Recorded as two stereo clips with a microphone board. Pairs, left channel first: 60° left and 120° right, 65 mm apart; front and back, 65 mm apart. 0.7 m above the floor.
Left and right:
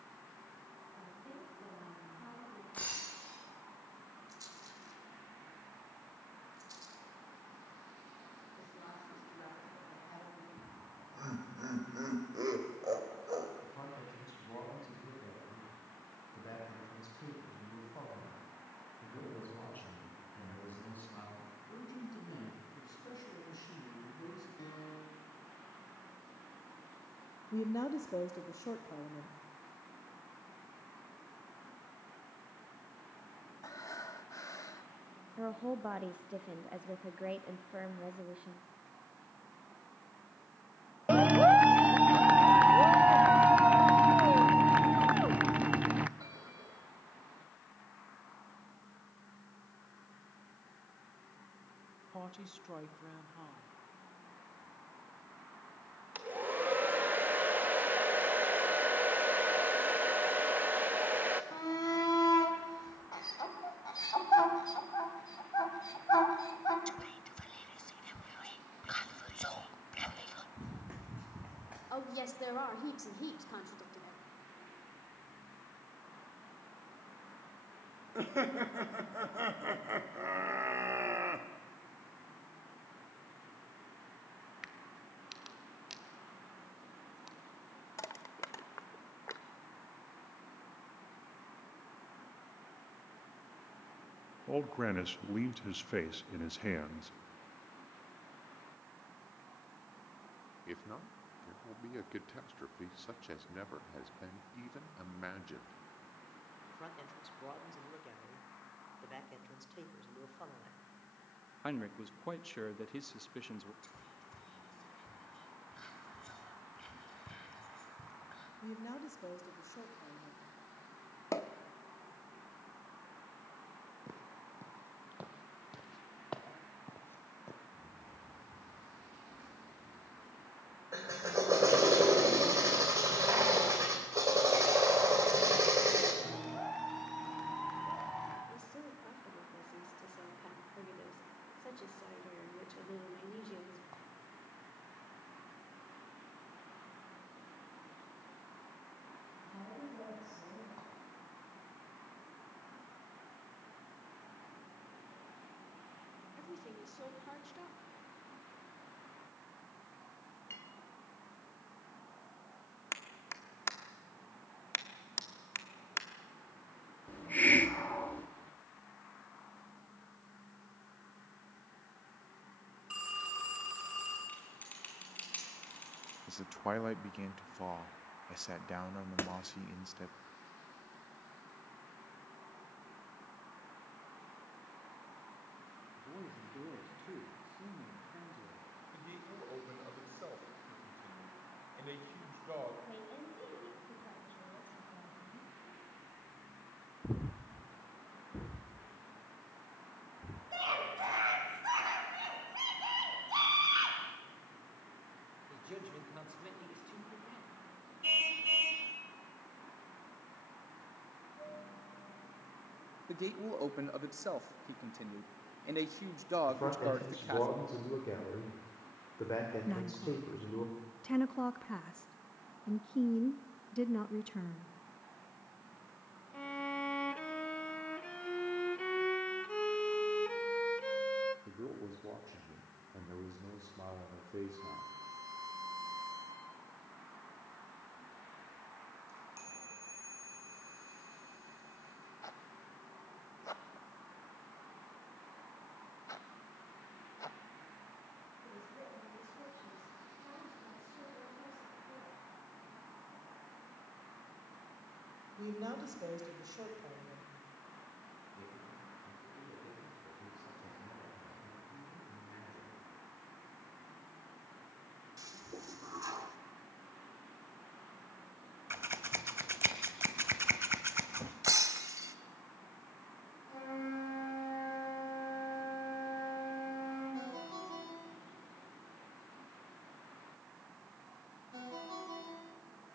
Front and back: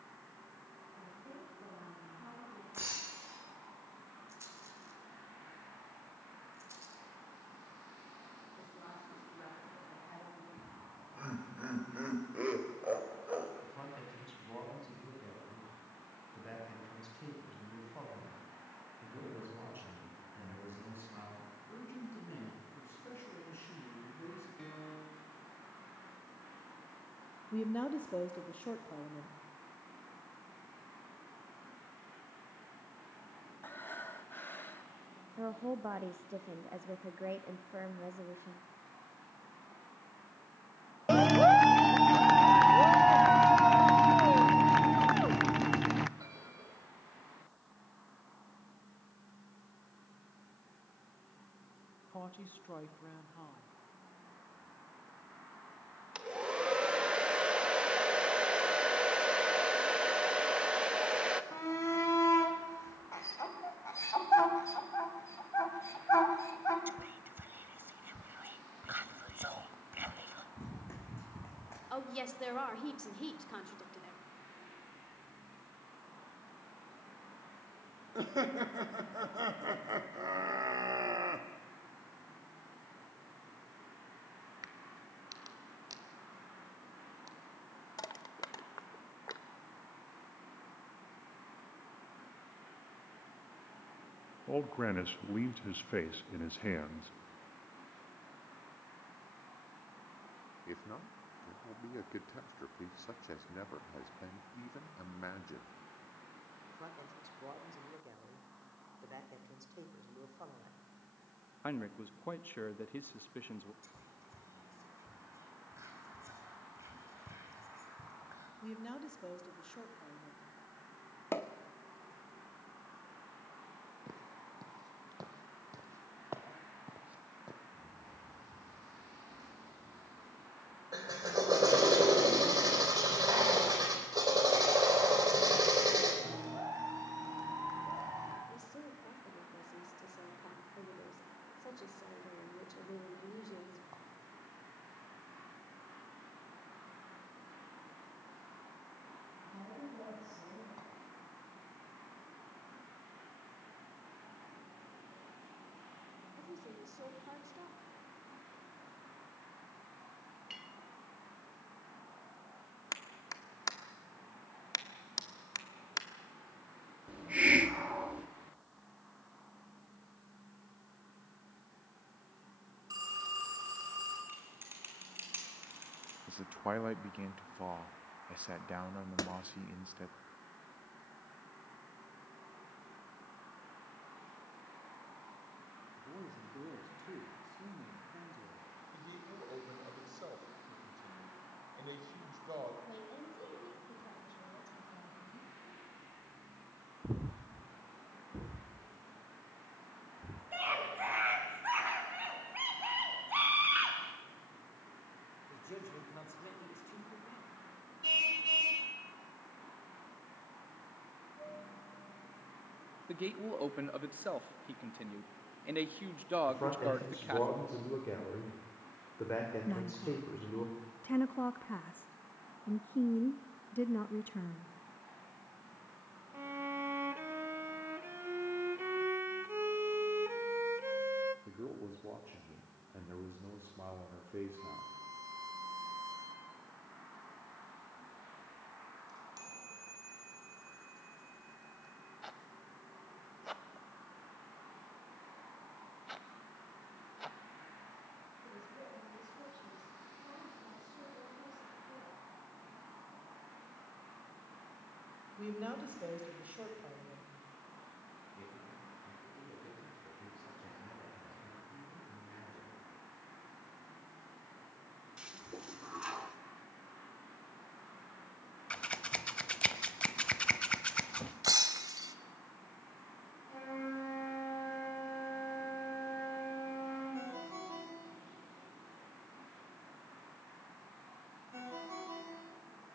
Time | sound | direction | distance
1.0 | a woman speaking | 135° left | 9.5 m
2.7 | breaking glass | 130° left | 8 m
4.3 | a rattle | 135° right | 3.5 m
8.6 | a woman speaking | 55° left | 9 m
10.6 | laughter | 110° right | 3.5 m
13.6 | a man speaking | 85° left | 4.5 m
19.0 | a man speaking | 125° left | 8.5 m
21.4 | a man speaking | 50° left | 8.5 m
24.6 | a piano | 80° left | 4.5 m
27.5 | a woman speaking | 65° left | 1.1 m
33.6 | breathing | 55° left | 0.9 m
35.4 | a woman speaking | straight behind | 0.8 m
41.1 | a clap | 100° right | 0.5 m
46.2 | a bell | 145° right | 3.5 m
52.1 | a woman speaking | 45° right | 1.1 m
56.1 | a hair dryer | 125° right | 1.2 m
61.5 | a shout | 45° left | 3.5 m
66.9 | whispering | 130° left | 0.7 m
70.6 | running footsteps | 55° right | 4 m
71.9 | a woman speaking | 75° left | 2 m
78.2 | laughter | 165° right | 1.8 m
84.6 | a crack | 155° left | 1.5 m
88.0 | crushing | 20° left | 0.9 m
94.5 | a man speaking | 30° right | 0.6 m
100.7 | a man speaking | 30° right | 1.0 m
106.7 | a man speaking | 150° left | 1.9 m
111.6 | a man speaking | 25° right | 0.6 m
113.8 | whispering | 140° left | 3.5 m
118.6 | a woman speaking | 75° left | 1.6 m
121.3 | a pop | 45° left | 1.1 m
124.1 | footsteps | 155° right | 2 m
127.7 | running footsteps | 175° left | 10 m
130.9 | a drill | 160° right | 4 m
136.2 | a clap | 145° left | 5 m
138.5 | a woman speaking | 15° right | 3 m
143.9 | a clink | 145° right | 3 m
149.4 | a woman speaking | 150° left | 8.5 m
150.8 | a clink | 155° right | 5.5 m
156.4 | a woman speaking | 150° left | 2 m
160.5 | a clink | 100° left | 0.8 m
162.9 | a clap | 15° left | 1.3 m
167.1 | a hiss | 115° left | 1.1 m
172.9 | a phone ringing | 160° left | 6 m
174.3 | typing on a keyboard | 125° left | 4 m
176.3 | a man speaking | 165° left | 0.5 m
179.2 | a door slam | 10° left | 0.9 m
186.0 | a man speaking | 175° left | 2 m
188.9 | a man speaking | 175° right | 3.5 m
192.8 | a woman speaking | 5° right | 4.5 m
197.0 | breathing | 125° left | 0.6 m
200.5 | a scream | 120° right | 5.5 m
205.5 | a man speaking | 50° right | 3.5 m
208.0 | a car horn | 175° right | 2.5 m
211.4 | a guitar | 30° left | 9 m
213.1 | a man speaking | 120° right | 1.0 m
216.5 | a man speaking | 45° left | 2.5 m
219.7 | a woman speaking | straight ahead | 0.6 m
226.3 | a violin | 130° left | 0.6 m
231.4 | a man speaking | 130° right | 1.8 m
234.6 | a violin | 150° right | 2.5 m
239.1 | a chime | 170° right | 3.5 m
242.2 | a zipper | 95° left | 1.0 m
248.4 | a woman speaking | 170° right | 8.5 m
255.4 | a woman speaking | 110° right | 4 m
258.4 | a man speaking | 75° left | 9.5 m
265.2 | a toilet flushing | 105° right | 1.2 m
268.7 | scissors | 70° right | 1.1 m
271.4 | breaking glass | 155° right | 1.0 m
273.5 | a flute | 50° left | 6.5 m
277.1 | a ringtone | 130° right | 5 m